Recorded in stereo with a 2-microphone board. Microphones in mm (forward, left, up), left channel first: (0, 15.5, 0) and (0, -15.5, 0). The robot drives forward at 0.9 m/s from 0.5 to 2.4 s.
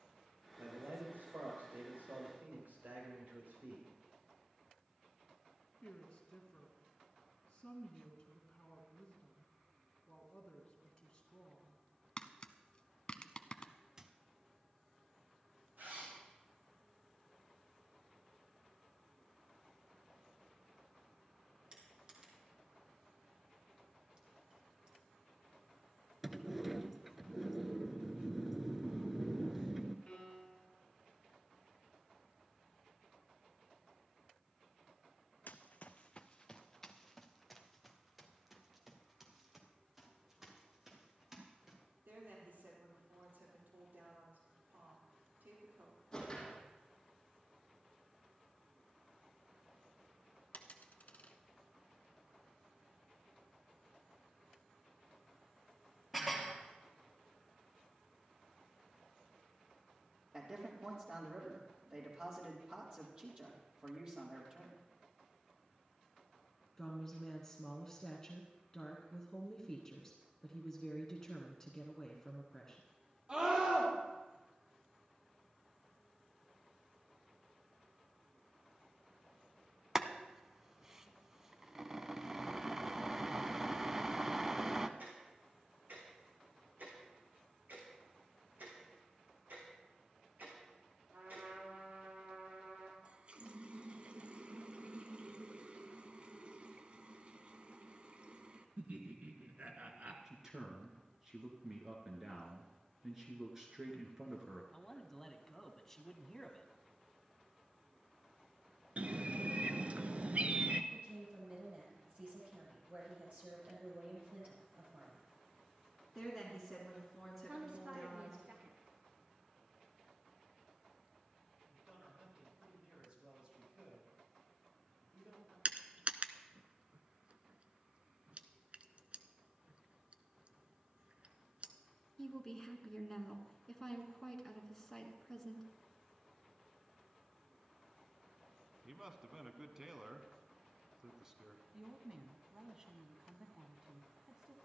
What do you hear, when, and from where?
0.6 s a man speaking: 75° right (ahead or behind), 5.5 m; by 3.9 s 70° right (ahead or behind), 5.5 m
5.8 s a woman speaking: 25° left (ahead or behind), 2.5 m
12.2 s tapping: 30° left (ahead or behind), 0.8 m
14.0 s a squeak: 20° right (ahead or behind), 0.9 m
15.8 s a zipper: 85° right, 7 m
21.7 s crushing: 25° right (ahead or behind), 3.5 m
26.2 s a sliding door: centre (ahead or behind), 0.6 m
30.1 s a piano: 20° left (ahead or behind), 5.5 m
35.5 s running footsteps: 70° left (ahead or behind), 0.6 m; by 41.8 s 15° right (ahead or behind), 5 m
42.0 s a woman speaking: 75° right (ahead or behind), 5 m
46.1 s a whoosh: 10° left (ahead or behind), 5.5 m
50.5 s a dropped coin: 55° left (ahead or behind), 1.1 m
56.1 s dishes clattering: 5° right (ahead or behind), 3 m
60.3 s a man speaking: 25° right (ahead or behind), 5 m
66.8 s a woman speaking: 15° left (ahead or behind), 1.6 m
73.3 s a scream: 25° right (ahead or behind), 5 m
80.0 s boiling: 15° right (ahead or behind), 0.7 m
85.0 s ticking: 80° right, 4.5 m
91.1 s a trumpet: 75° right (ahead or behind), 5.5 m
93.0 s a running tap: 40° right (ahead or behind), 0.9 m
98.8 s laughter: 55° right (ahead or behind), 2 m
100.2 s a man speaking: 20° right (ahead or behind), 2 m
104.7 s a man speaking: 10° left (ahead or behind), 1.0 m
109.0 s a bird: 45° right (ahead or behind), 0.8 m
110.9 s a woman speaking: 40° right (ahead or behind), 8 m
116.2 s a woman speaking: 5° right (ahead or behind), 2.5 m
117.5 s a woman speaking: 40° right (ahead or behind), 3.5 m
121.7 s a man speaking: 30° right (ahead or behind), 7.5 m
125.7 s crushing: 40° right (ahead or behind), 0.6 m
132.2 s a woman speaking: 10° left (ahead or behind), 2 m
138.8 s a man speaking: 15° right (ahead or behind), 1.3 m
141.7 s a woman speaking: 25° right (ahead or behind), 1.1 m